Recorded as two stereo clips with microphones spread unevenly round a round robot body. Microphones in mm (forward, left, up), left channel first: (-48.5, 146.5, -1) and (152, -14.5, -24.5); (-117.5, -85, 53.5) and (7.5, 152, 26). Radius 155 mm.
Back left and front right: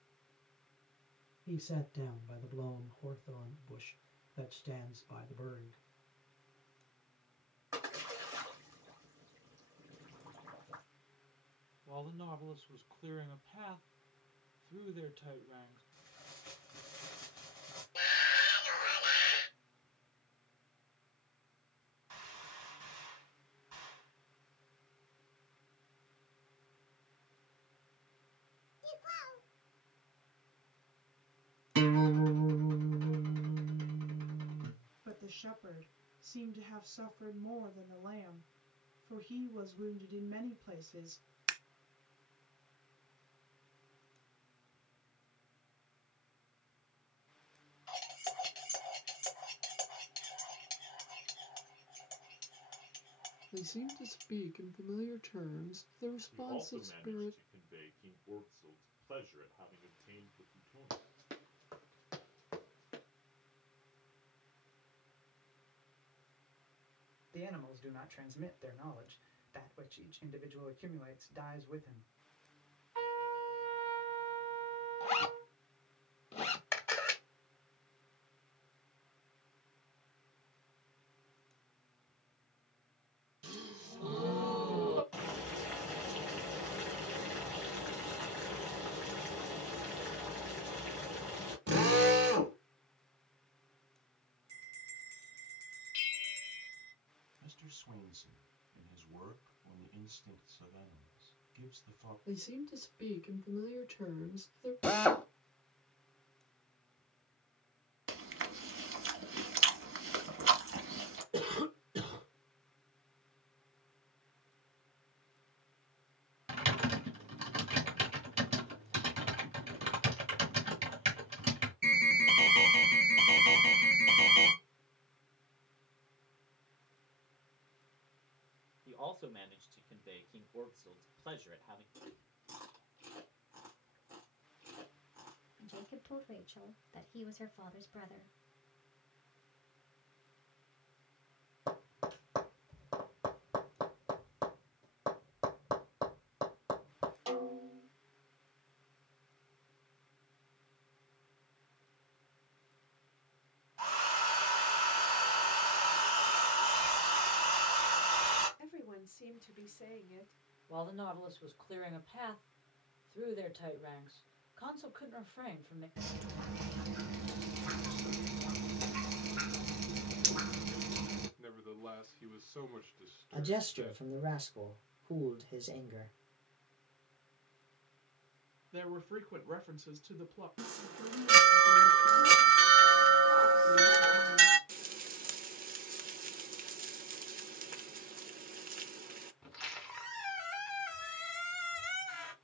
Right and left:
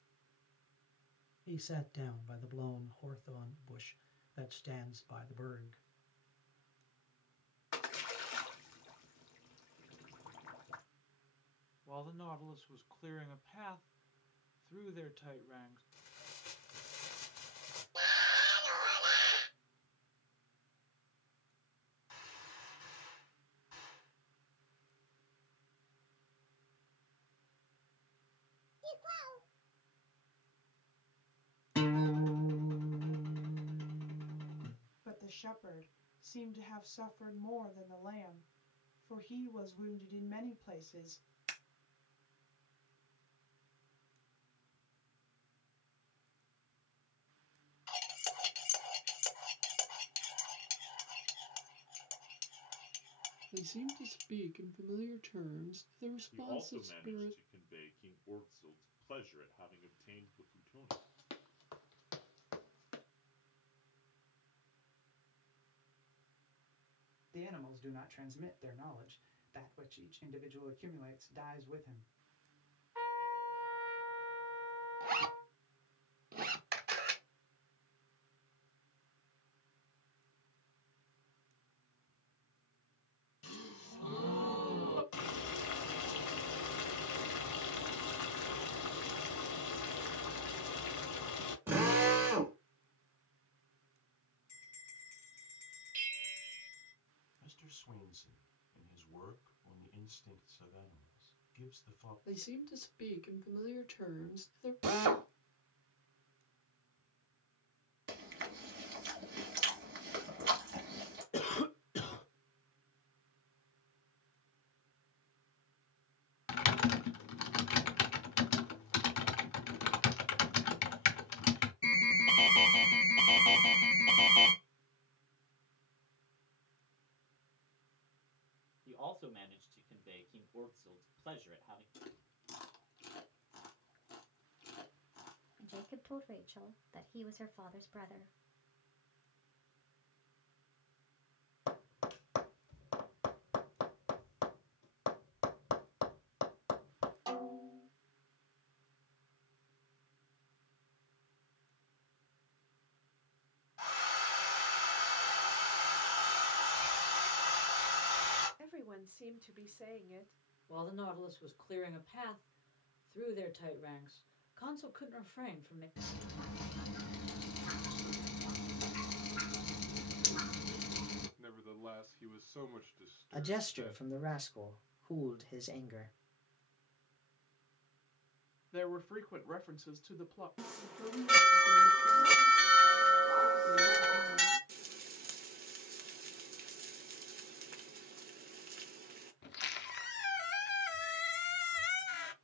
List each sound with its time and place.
1.5 s a man speaking: 150° right, 1.2 m
7.7 s a splash: 115° right, 1.1 m
11.9 s a man speaking: 20° right, 0.8 m
15.9 s tearing paper: 140° right, 1.1 m
17.9 s a shout: 115° left, 0.8 m
22.1 s a gunshot: 75° right, 3 m
28.8 s a child speaking: 125° left, 0.7 m
31.8 s a guitar: 35° right, 1.5 m
35.0 s a woman speaking: 65° right, 2.5 m
41.5 s scissors: 5° right, 0.6 m
47.9 s cutlery clinking: 140° right, 1.0 m
53.5 s a woman speaking: 65° left, 0.7 m
56.3 s a man speaking: 95° right, 1.0 m
60.9 s running footsteps: 90° right, 1.0 m; by 63.0 s 145° right, 1.6 m
67.3 s a man speaking: 35° left, 1.6 m
73.0 s a trumpet: 20° right, 1.5 m
75.0 s a zipper: 80° left, 0.9 m
76.7 s a camera shutter: 55° left, 1.4 m
83.4 s a gasp: 70° right, 3 m
85.1 s boiling: 130° right, 1.4 m
91.7 s a drill: 15° right, 2.5 m
94.5 s a bell: 50° right, 1.7 m
95.9 s a bell: 125° left, 0.6 m
97.4 s a man speaking: 70° right, 3 m
102.2 s a woman speaking: 120° right, 1.9 m
104.8 s a drill: 55° left, 0.8 m
108.1 s chewing: 5° left, 1.0 m
111.3 s a cough: 70° right, 1.0 m
116.5 s typing on a keyboard: 105° right, 0.9 m
121.8 s an alarm: 45° right, 1.7 m
128.9 s a man speaking: 20° left, 0.9 m
131.9 s chewing: 100° right, 1.2 m
135.6 s a woman speaking: 115° left, 1.1 m
141.7 s tapping: 120° right, 1.9 m
147.3 s a snare drum: 5° left, 1.6 m
153.8 s a hair dryer: 60° right, 3 m
158.6 s a woman speaking: 125° left, 1.0 m
160.7 s a man speaking: 85° right, 1.6 m
166.0 s dripping: 70° right, 1.6 m
171.4 s a man speaking: 15° left, 0.8 m
173.3 s a man speaking: 20° right, 1.0 m
178.7 s a woman speaking: 25° right, 1.3 m
180.6 s a chime: 20° right, 0.6 m
184.7 s frying: 10° left, 0.5 m
189.4 s a squeak: 120° right, 0.6 m